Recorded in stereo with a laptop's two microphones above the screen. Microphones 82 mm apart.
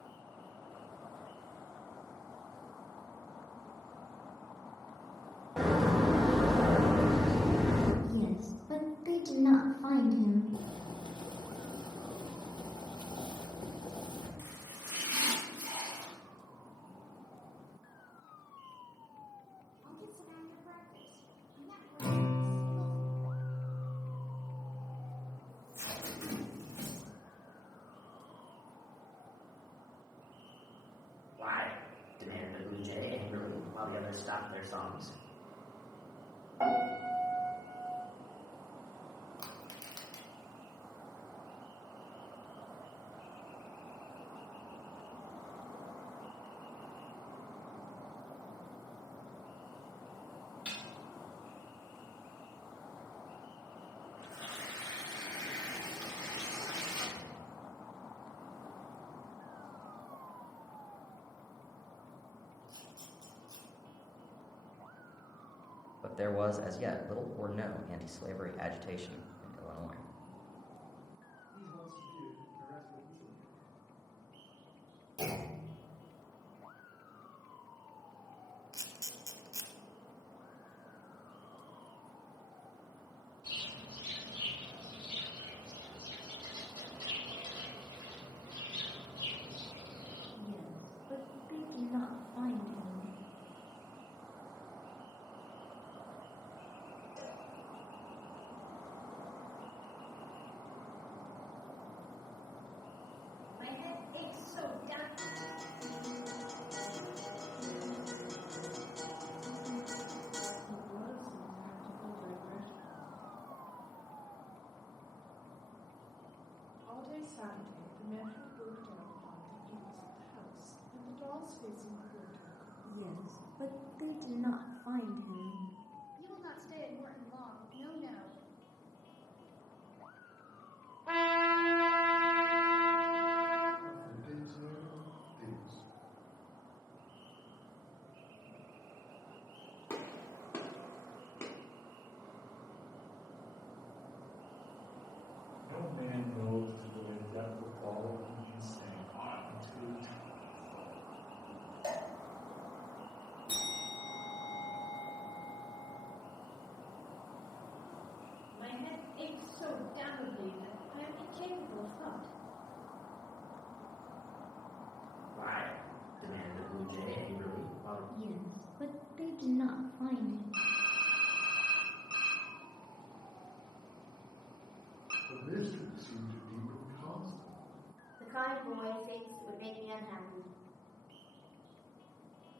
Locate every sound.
5.6 s a door slam: 5° right (ahead or behind), 0.7 m
8.0 s a woman speaking: 50° left (ahead or behind), 1.0 m
10.5 s boiling: 60° left (ahead or behind), 0.6 m
14.4 s chopping: 30° right (ahead or behind), 1.9 m
19.8 s a woman speaking: 55° right (ahead or behind), 1.1 m
22.0 s a guitar: 65° left (ahead or behind), 1.0 m
25.5 s tape being pulled: 35° right (ahead or behind), 1.5 m
31.4 s a man speaking: 50° right (ahead or behind), 0.9 m
36.6 s a piano: 40° right (ahead or behind), 1.3 m
39.4 s crushing: 60° left (ahead or behind), 1.1 m
50.6 s dishes clattering: 15° right (ahead or behind), 0.6 m
54.2 s tearing paper: 65° left (ahead or behind), 2.0 m
57.1 s tapping: 65° right (ahead or behind), 1.8 m
62.7 s a camera shutter: 55° right (ahead or behind), 1.7 m
66.0 s a man speaking: centre (ahead or behind), 0.6 m
71.5 s a man speaking: 60° right (ahead or behind), 2 m
75.2 s a clunk: 55° right (ahead or behind), 1.2 m
78.7 s a camera shutter: 40° right (ahead or behind), 0.5 m
83.4 s a bird: 75° right (ahead or behind), 1.9 m
90.4 s a woman speaking: 20° left (ahead or behind), 0.6 m
97.2 s a cowbell: 40° right (ahead or behind), 2 m
103.5 s a woman speaking: 40° right (ahead or behind), 1.3 m
105.2 s a guitar: 5° left (ahead or behind), 0.9 m
110.7 s a woman speaking: 65° left (ahead or behind), 1.4 m
116.9 s a woman speaking: 5° right (ahead or behind), 1.1 m
122.9 s a woman speaking: 35° right (ahead or behind), 0.5 m
126.2 s a woman speaking: 45° left (ahead or behind), 0.5 m
131.1 s a trumpet: 15° right (ahead or behind), 0.8 m
133.8 s a man speaking: 20° right (ahead or behind), 1.1 m
139.9 s a gunshot: 35° left (ahead or behind), 0.9 m
145.6 s a man speaking: 90° right, 1.4 m
149.1 s a man speaking: 40° left (ahead or behind), 2 m
151.8 s dripping: 60° right (ahead or behind), 1.1 m
153.5 s a bell: 75° right (ahead or behind), 1.5 m
158.5 s a woman speaking: 80° left, 0.7 m
165.3 s a man speaking: 65° left (ahead or behind), 1.5 m
168.1 s a woman speaking: 15° right (ahead or behind), 0.5 m
170.5 s typing on a keyboard: 60° right (ahead or behind), 0.8 m
175.3 s a man speaking: 60° right (ahead or behind), 1.4 m
178.2 s a woman speaking: 25° right (ahead or behind), 1.3 m